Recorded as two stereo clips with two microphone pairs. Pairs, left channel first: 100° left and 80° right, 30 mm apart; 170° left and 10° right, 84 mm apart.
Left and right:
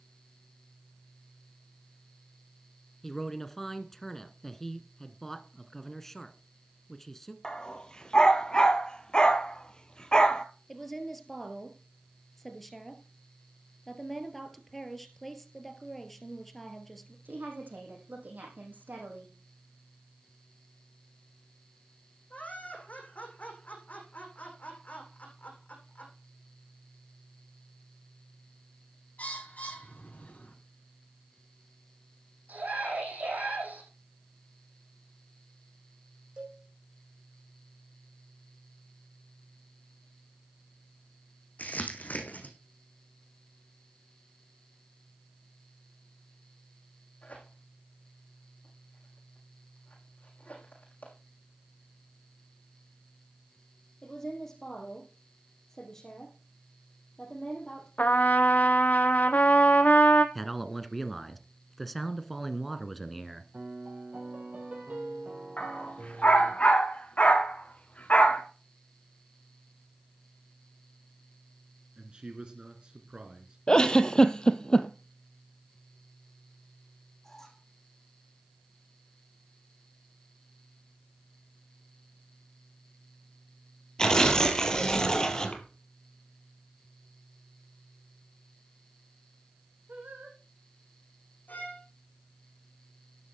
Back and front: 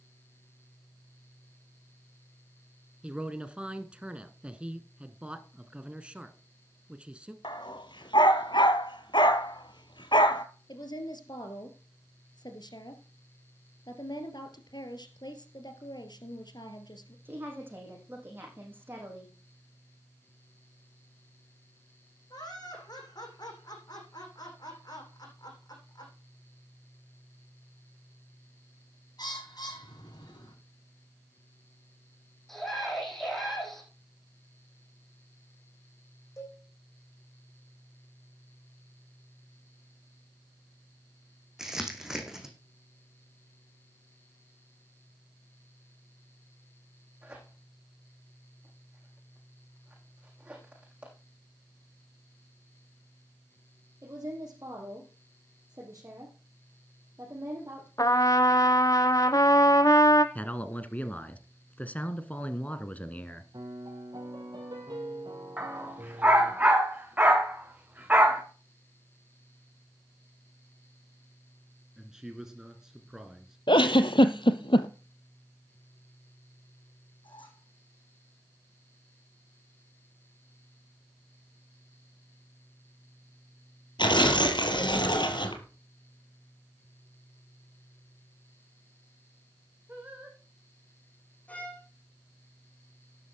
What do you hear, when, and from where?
3.0 s a man speaking: 45° left, 1.1 m
7.4 s a dog barking: 165° left, 1.0 m
10.7 s a woman speaking: 175° right, 2.5 m
17.2 s a woman speaking: 75° right, 6 m
22.3 s laughter: 135° left, 7.5 m
29.2 s a bird: 135° left, 7.5 m
32.5 s a scream: 105° right, 6.5 m
36.4 s a cowbell: 135° right, 4.5 m
41.6 s crumpling: 75° left, 2.5 m
47.2 s tearing paper: 65° left, 6 m
54.0 s a woman speaking: 45° left, 3.5 m
58.0 s a trumpet: 125° left, 0.8 m
60.4 s a man speaking: straight behind, 1.2 m
63.5 s a piano: 40° right, 3 m
65.6 s a dog barking: 60° left, 3.5 m
72.0 s a man speaking: 90° right, 1.6 m
73.7 s a giggle: 165° left, 0.9 m
77.2 s a squeak: straight behind, 4.5 m
84.0 s tearing paper: 170° left, 2 m
89.9 s singing: 80° right, 3.5 m
91.5 s a violin: 95° left, 4 m